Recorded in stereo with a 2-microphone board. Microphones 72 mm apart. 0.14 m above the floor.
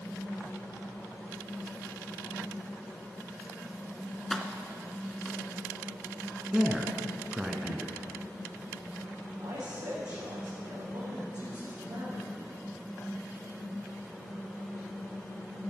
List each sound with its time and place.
4.3 s keys jangling: 5° left (ahead or behind), 1.0 m
6.5 s a man speaking: 10° right (ahead or behind), 1.2 m
9.4 s a man speaking: 75° right (ahead or behind), 7.5 m